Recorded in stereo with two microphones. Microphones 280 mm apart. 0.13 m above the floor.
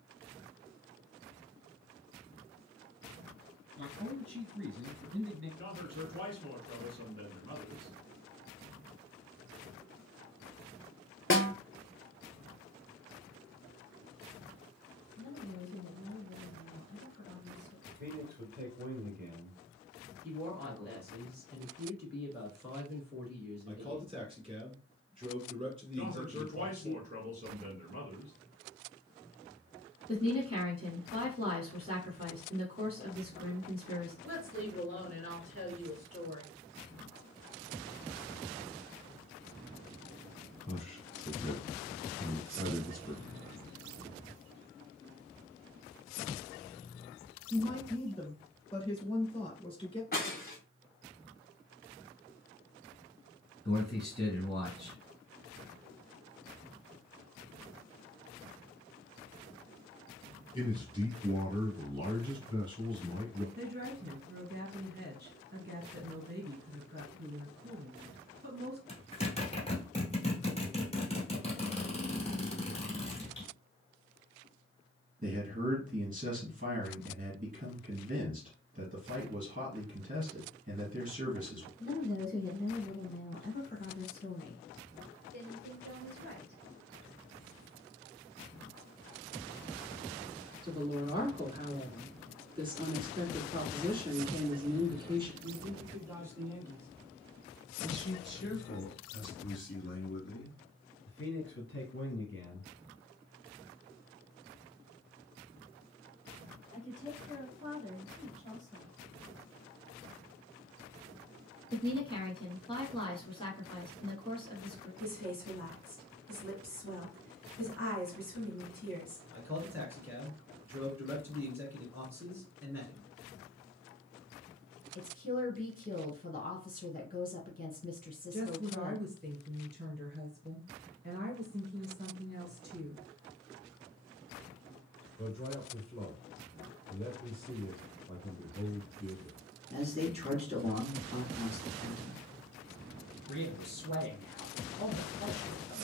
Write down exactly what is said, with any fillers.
According to Chief reason for indignation. Catholics are twice more troublesome than their mothers. Phoenix would take wing again. He wore eyeglasses and appeared to be about five and forty years of age. I called a taxi cab, drove direct to the Catholics are twice more troublesome than their mothers. With Nina Carrington, five lives were sacrificed in the course of this grim conspiracy. Let's leave it alone and I'll tell you a story. Ach, bitte. Alle gesprochen. He might need them, but his one thought was to get them. Dorothy stood and watched. In its deep water, the largest vessels might look. They dragged him through a gap in the hedge, a gap that no baby could have got through in a cooling. But most. They had heard the incessant firing and had become convinced that the fight was hotly contested and that their services. None of those who had known Little Nell ever forgot this story. Didn't think John was right. To the Lord Arkell, however, this unexpected proposition came as an indication. We think we could dodge the Yankees. Is she cheerful? asked Lucy languidly. The Phoenix would take wing again. I could take care of Father and teach also. With Nina Carrington, five lives were sacrificed in the course of this group. His face relaxed, his lips swelled, his eyes were swimming with tears. I called a taxicab, drove direct to the executive offices, and met him. It's kill or be killed for the officer that goes up against Mister Cisco. Just what I was thinking, returned her husband. And I was thinking of something else, too. Well, dry up the flow, and let me see it like I'm the whole field. As they trudged along, they came across the counter. Rhea was sweating now. All the pressure.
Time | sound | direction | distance
3.8 | a man speaking | 40° right (ahead or behind) | 2 m
5.6 | a man speaking | 20° left (ahead or behind) | 1.4 m
11.3 | a snare drum | 45° left (ahead or behind) | 0.7 m
15.2 | a woman speaking | 25° left (ahead or behind) | 1.3 m
17.9 | a man speaking | 35° right (ahead or behind) | 1.5 m
20.2 | a woman speaking | 10° right (ahead or behind) | 1.3 m
23.7 | a man speaking | 20° right (ahead or behind) | 1.6 m
26.0 | a man speaking | 25° right (ahead or behind) | 1.4 m
30.1 | a woman speaking | 20° right (ahead or behind) | 1.1 m
34.2 | a woman speaking | 30° right (ahead or behind) | 1.9 m
40.7 | a man speaking | 25° left (ahead or behind) | 2 m
47.5 | a woman speaking | 20° left (ahead or behind) | 2 m
50.1 | breaking glass | 35° left (ahead or behind) | 1.2 m
53.6 | a man speaking | centre (ahead or behind) | 1.8 m
60.5 | a man speaking | 15° right (ahead or behind) | 2 m
63.6 | a woman speaking | 35° right (ahead or behind) | 1.3 m
68.9 | a zipper | 20° left (ahead or behind) | 1.6 m
75.2 | a man speaking | 30° right (ahead or behind) | 1.5 m
81.8 | a woman speaking | 35° left (ahead or behind) | 1.3 m
85.3 | a woman speaking | 35° right (ahead or behind) | 1.5 m
90.6 | a woman speaking | 15° right (ahead or behind) | 1.5 m
95.4 | a man speaking | 10° right (ahead or behind) | 1.1 m
97.8 | a man speaking | 40° left (ahead or behind) | 1.7 m
101.1 | a man speaking | 40° left (ahead or behind) | 2.0 m
106.7 | a woman speaking | 25° right (ahead or behind) | 1.7 m
111.7 | a woman speaking | 20° left (ahead or behind) | 1.0 m
115.0 | a woman speaking | 35° left (ahead or behind) | 2 m
119.3 | a man speaking | 10° right (ahead or behind) | 1.4 m
125.0 | a woman speaking | 30° left (ahead or behind) | 1.2 m
128.3 | a woman speaking | 20° right (ahead or behind) | 1.3 m
135.2 | a man speaking | 20° left (ahead or behind) | 1.8 m
139.7 | a man speaking | 25° right (ahead or behind) | 1.4 m
143.3 | a man speaking | 25° left (ahead or behind) | 1.6 m